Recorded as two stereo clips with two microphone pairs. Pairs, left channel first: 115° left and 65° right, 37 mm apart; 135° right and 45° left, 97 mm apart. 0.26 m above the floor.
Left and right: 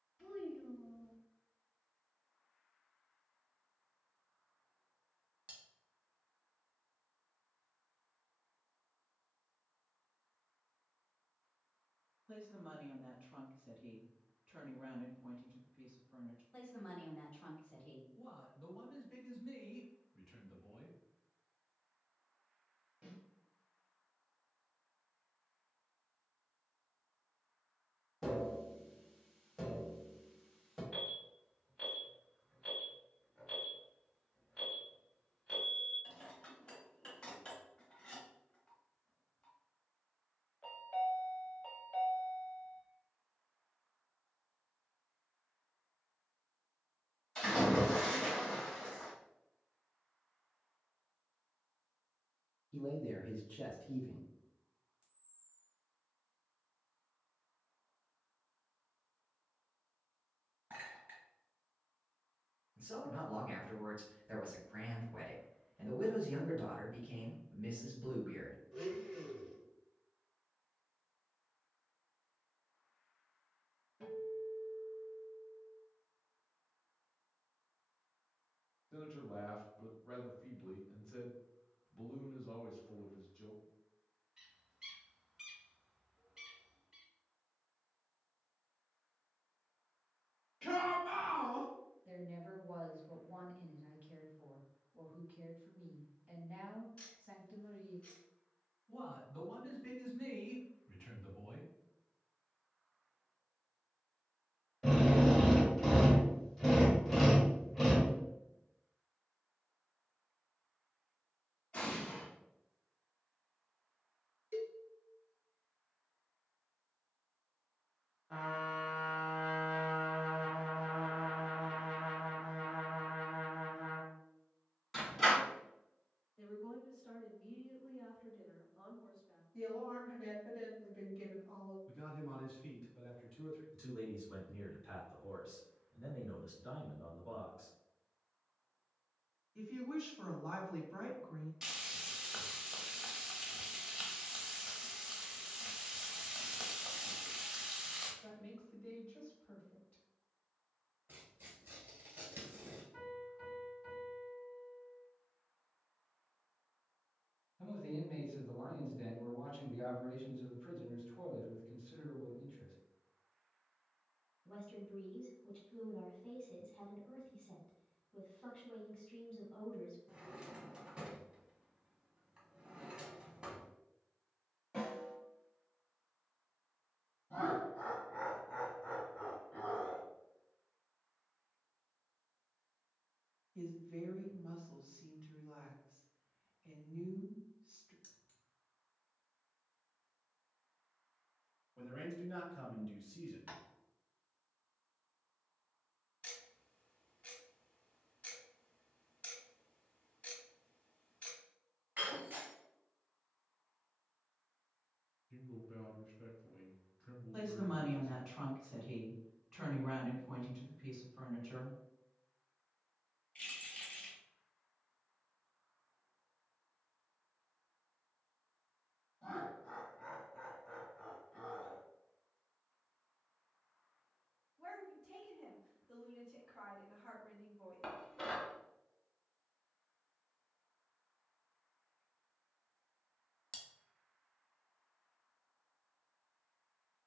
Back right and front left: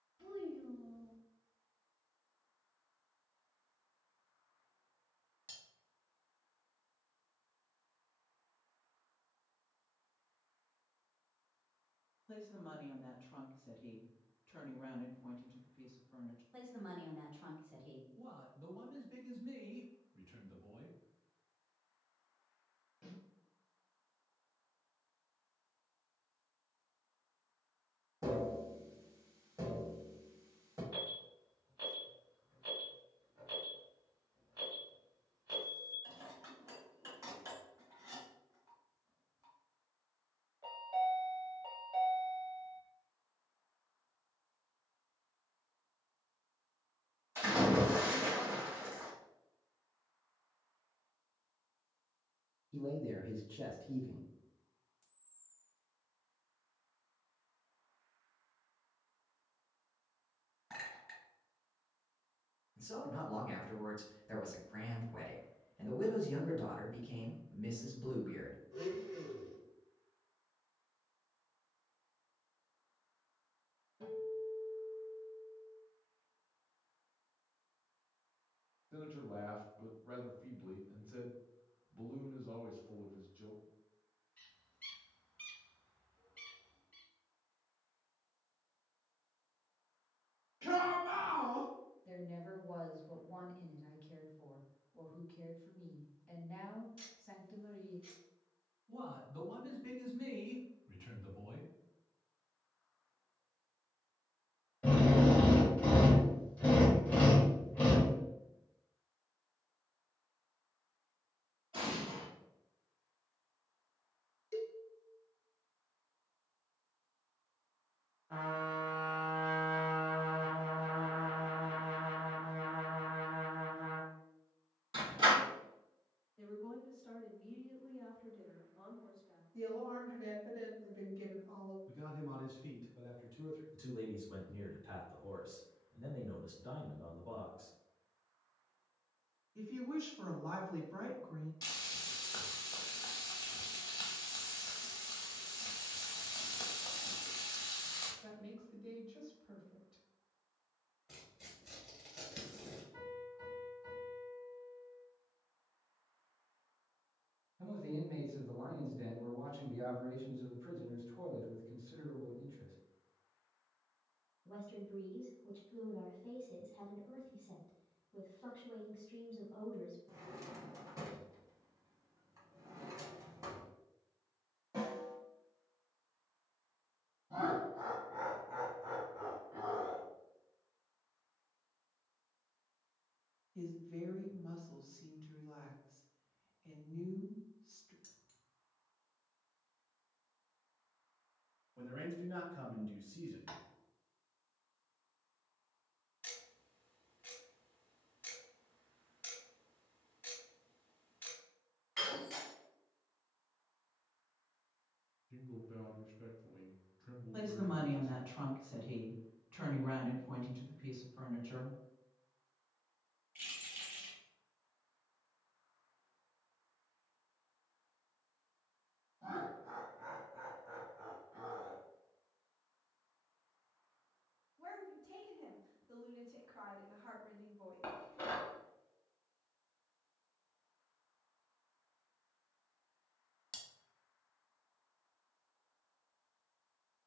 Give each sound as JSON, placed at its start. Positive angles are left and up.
{"t": 0.2, "sound": "a child speaking", "azimuth_deg": 25, "distance_m": 1.8}
{"t": 5.5, "sound": "cutlery clinking", "azimuth_deg": -20, "distance_m": 0.8}
{"t": 12.3, "sound": "a woman speaking", "azimuth_deg": -65, "distance_m": 1.4}
{"t": 16.5, "sound": "a woman speaking", "azimuth_deg": 110, "distance_m": 1.1}
{"t": 18.1, "sound": "a man speaking", "azimuth_deg": 35, "distance_m": 1.1}
{"t": 23.0, "sound": "a snare drum", "azimuth_deg": -35, "distance_m": 1.6}
{"t": 28.2, "sound": "tapping", "azimuth_deg": 40, "distance_m": 0.8}
{"t": 30.9, "sound": "an alarm", "azimuth_deg": 50, "distance_m": 1.6}
{"t": 36.0, "sound": "dishes clattering", "azimuth_deg": 70, "distance_m": 1.0}
{"t": 40.6, "sound": "a chime", "azimuth_deg": 60, "distance_m": 0.9}
{"t": 47.4, "sound": "a splash", "azimuth_deg": 65, "distance_m": 1.5}
{"t": 52.7, "sound": "a man speaking", "azimuth_deg": 90, "distance_m": 1.6}
{"t": 55.0, "sound": "a camera shutter", "azimuth_deg": -55, "distance_m": 1.2}
{"t": 60.7, "sound": "a clink", "azimuth_deg": -45, "distance_m": 1.4}
{"t": 62.8, "sound": "a man speaking", "azimuth_deg": -55, "distance_m": 1.9}
{"t": 68.7, "sound": "a blender", "azimuth_deg": 25, "distance_m": 1.9}
{"t": 74.0, "sound": "a guitar", "azimuth_deg": 10, "distance_m": 1.3}
{"t": 78.9, "sound": "a man speaking", "azimuth_deg": 85, "distance_m": 1.0}
{"t": 84.4, "sound": "a bird", "azimuth_deg": -95, "distance_m": 0.7}
{"t": 90.6, "sound": "a shout", "azimuth_deg": 45, "distance_m": 1.0}
{"t": 92.0, "sound": "a woman speaking", "azimuth_deg": -55, "distance_m": 1.2}
{"t": 97.0, "sound": "ticking", "azimuth_deg": 60, "distance_m": 1.0}
{"t": 98.9, "sound": "a man speaking", "azimuth_deg": 50, "distance_m": 1.8}
{"t": 104.8, "sound": "a drill", "azimuth_deg": -170, "distance_m": 1.0}
{"t": 111.7, "sound": "an explosion", "azimuth_deg": 60, "distance_m": 1.1}
{"t": 114.5, "sound": "a cowbell", "azimuth_deg": -75, "distance_m": 0.8}
{"t": 118.3, "sound": "a trumpet", "azimuth_deg": -5, "distance_m": 0.8}
{"t": 124.9, "sound": "a door slam", "azimuth_deg": 30, "distance_m": 1.3}
{"t": 126.4, "sound": "a woman speaking", "azimuth_deg": 150, "distance_m": 1.0}
{"t": 129.5, "sound": "a woman speaking", "azimuth_deg": 25, "distance_m": 1.9}
{"t": 131.9, "sound": "a man speaking", "azimuth_deg": 45, "distance_m": 1.4}
{"t": 133.7, "sound": "a man speaking", "azimuth_deg": 35, "distance_m": 1.7}
{"t": 139.6, "sound": "a woman speaking", "azimuth_deg": 10, "distance_m": 1.5}
{"t": 141.6, "sound": "frying", "azimuth_deg": -140, "distance_m": 0.6}
{"t": 148.2, "sound": "a woman speaking", "azimuth_deg": 115, "distance_m": 1.1}
{"t": 151.1, "sound": "tearing paper", "azimuth_deg": -40, "distance_m": 1.2}
{"t": 152.9, "sound": "a piano", "azimuth_deg": 10, "distance_m": 1.9}
{"t": 157.6, "sound": "a man speaking", "azimuth_deg": 70, "distance_m": 1.9}
{"t": 164.4, "sound": "a woman speaking", "azimuth_deg": 170, "distance_m": 1.2}
{"t": 170.1, "sound": "a drawer", "azimuth_deg": -5, "distance_m": 0.6}
{"t": 174.7, "sound": "a snare drum", "azimuth_deg": 45, "distance_m": 1.5}
{"t": 177.3, "sound": "laughter", "azimuth_deg": 90, "distance_m": 1.6}
{"t": 183.6, "sound": "a woman speaking", "azimuth_deg": -60, "distance_m": 1.1}
{"t": 188.0, "sound": "keys jangling", "azimuth_deg": 105, "distance_m": 0.9}
{"t": 191.8, "sound": "a man speaking", "azimuth_deg": 30, "distance_m": 1.1}
{"t": 193.5, "sound": "tapping", "azimuth_deg": -25, "distance_m": 0.6}
{"t": 196.2, "sound": "ticking", "azimuth_deg": 155, "distance_m": 0.6}
{"t": 202.0, "sound": "breaking glass", "azimuth_deg": -50, "distance_m": 1.1}
{"t": 205.3, "sound": "a man speaking", "azimuth_deg": 135, "distance_m": 1.4}
{"t": 207.3, "sound": "a woman speaking", "azimuth_deg": 10, "distance_m": 1.5}
{"t": 213.3, "sound": "keys jangling", "azimuth_deg": 95, "distance_m": 0.8}
{"t": 219.2, "sound": "laughter", "azimuth_deg": 75, "distance_m": 1.1}
{"t": 224.6, "sound": "a woman speaking", "azimuth_deg": 5, "distance_m": 1.9}
{"t": 227.8, "sound": "dishes clattering", "azimuth_deg": 180, "distance_m": 0.8}
{"t": 233.5, "sound": "cutlery clinking", "azimuth_deg": 150, "distance_m": 0.5}